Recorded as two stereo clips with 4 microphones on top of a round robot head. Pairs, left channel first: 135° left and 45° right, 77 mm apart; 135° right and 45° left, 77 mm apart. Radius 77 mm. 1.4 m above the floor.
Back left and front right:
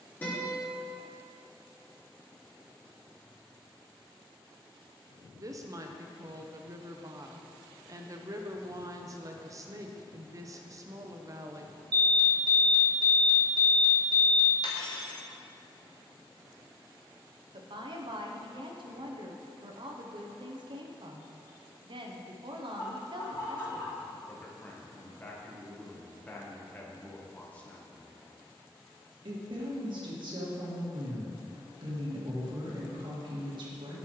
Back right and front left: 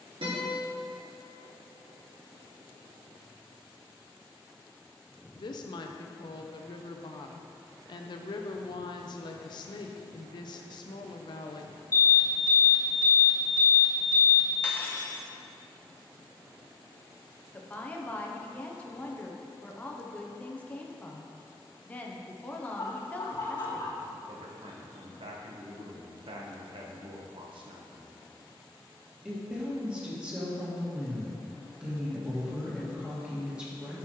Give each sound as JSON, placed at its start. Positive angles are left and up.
{"t": 0.2, "sound": "a guitar", "azimuth_deg": 65, "distance_m": 2.5}
{"t": 5.4, "sound": "a woman speaking", "azimuth_deg": -95, "distance_m": 0.7}
{"t": 11.9, "sound": "an alarm", "azimuth_deg": -80, "distance_m": 1.5}
{"t": 14.6, "sound": "cutlery clinking", "azimuth_deg": 165, "distance_m": 0.7}
{"t": 17.5, "sound": "a woman speaking", "azimuth_deg": -60, "distance_m": 0.7}
{"t": 22.8, "sound": "laughter", "azimuth_deg": 180, "distance_m": 1.6}
{"t": 24.3, "sound": "a man speaking", "azimuth_deg": 60, "distance_m": 1.2}
{"t": 29.2, "sound": "a woman speaking", "azimuth_deg": -30, "distance_m": 2.0}